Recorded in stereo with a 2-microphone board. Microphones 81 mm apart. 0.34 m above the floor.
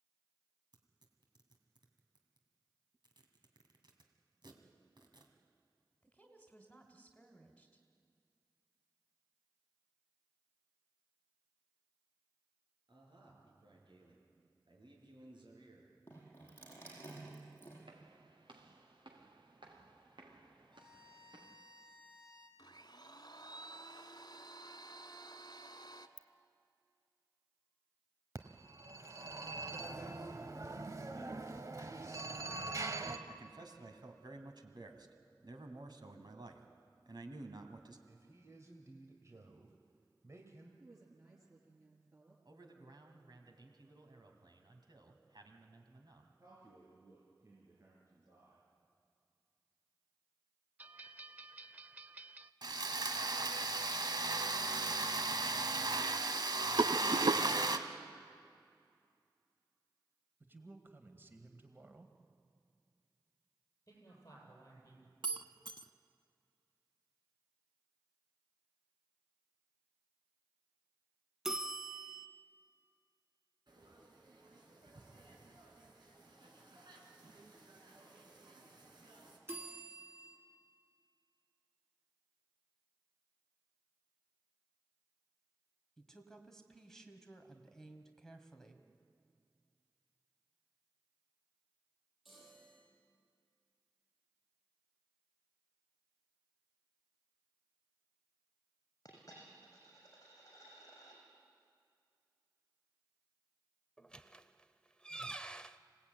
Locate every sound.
0.7 s tearing paper: 65° right (ahead or behind), 2.5 m
6.0 s a woman speaking: 10° left (ahead or behind), 1.7 m
12.9 s a man speaking: 70° right (ahead or behind), 7 m
16.1 s dripping: 30° left (ahead or behind), 7 m
17.9 s footsteps: 85° right, 3 m; by 21.5 s 80° right, 6 m
20.7 s a violin: 85° right, 4 m
22.6 s a blender: 60° left (ahead or behind), 1.2 m
26.2 s a ringtone: 15° left (ahead or behind), 0.6 m
28.4 s a phone ringing: 40° right (ahead or behind), 1.2 m
33.3 s a man speaking: 65° right (ahead or behind), 2 m
38.1 s a man speaking: 40° right (ahead or behind), 2.0 m
40.8 s a woman speaking: 45° right (ahead or behind), 4 m
42.5 s a man speaking: 60° right (ahead or behind), 3 m
46.4 s a man speaking: 35° right (ahead or behind), 5 m
50.8 s a bell: 20° right (ahead or behind), 0.6 m
52.6 s sawing: 60° right (ahead or behind), 1.3 m
56.8 s a rattle: 70° right (ahead or behind), 0.6 m
60.4 s a man speaking: 25° right (ahead or behind), 2.0 m
63.9 s a man speaking: 40° left (ahead or behind), 9 m
65.2 s breaking glass: 80° right, 0.8 m
71.5 s a bell: 5° right (ahead or behind), 0.9 m
73.7 s frying: 70° right (ahead or behind), 5 m
79.5 s a bell: 30° right (ahead or behind), 3 m
86.0 s a woman speaking: 5° left (ahead or behind), 2 m
92.2 s a chime: centre (ahead or behind), 8.5 m
99.0 s a dropped coin: 45° left (ahead or behind), 7.5 m
104.0 s a squeak: 15° left (ahead or behind), 0.6 m